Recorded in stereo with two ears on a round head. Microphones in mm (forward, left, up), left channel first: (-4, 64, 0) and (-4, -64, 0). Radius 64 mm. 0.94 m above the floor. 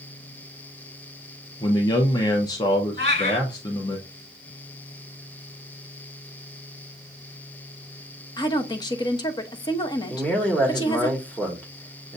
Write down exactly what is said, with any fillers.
When the young man saw this vast and amazing... I don't think she could interpret a single image. He merely let his mind float.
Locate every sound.
1.6 s a man speaking: 25° left (ahead or behind), 0.7 m
3.0 s a cat meowing: 50° left (ahead or behind), 2 m
8.4 s a woman speaking: 30° left (ahead or behind), 0.8 m
10.1 s a man speaking: 10° left (ahead or behind), 1.3 m